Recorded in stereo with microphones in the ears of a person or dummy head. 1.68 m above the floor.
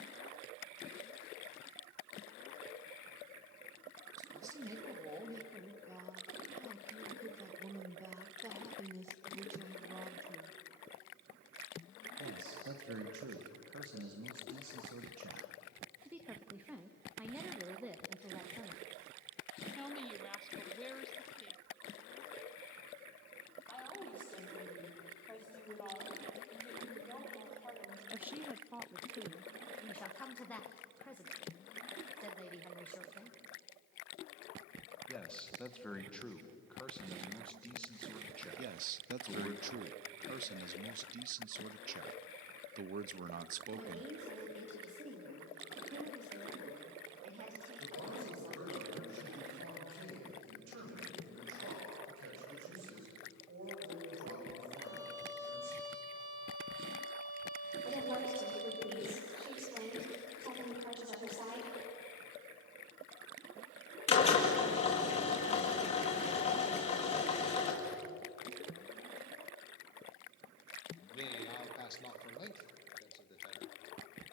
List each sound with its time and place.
4.2 s a man speaking: 15° right (ahead or behind), 3 m
5.5 s a woman speaking: 25° right (ahead or behind), 1.2 m
12.2 s a man speaking: 85° right, 1.8 m
16.0 s a woman speaking: 15° right (ahead or behind), 0.9 m
19.8 s a woman speaking: 10° left (ahead or behind), 0.9 m
23.7 s a woman speaking: 5° left (ahead or behind), 4 m
28.1 s a woman speaking: 15° right (ahead or behind), 0.6 m
29.8 s a woman speaking: 5° left (ahead or behind), 1.5 m
35.1 s a man speaking: centre (ahead or behind), 1.8 m
38.6 s a man speaking: 45° right (ahead or behind), 0.6 m
43.7 s a woman speaking: 45° right (ahead or behind), 3 m
47.8 s a man speaking: 75° right (ahead or behind), 8.5 m
54.7 s a violin: 15° right (ahead or behind), 5 m
57.9 s a woman speaking: 25° right (ahead or behind), 7 m
64.1 s a drill: 30° left (ahead or behind), 2.5 m
71.0 s a man speaking: 35° left (ahead or behind), 2.0 m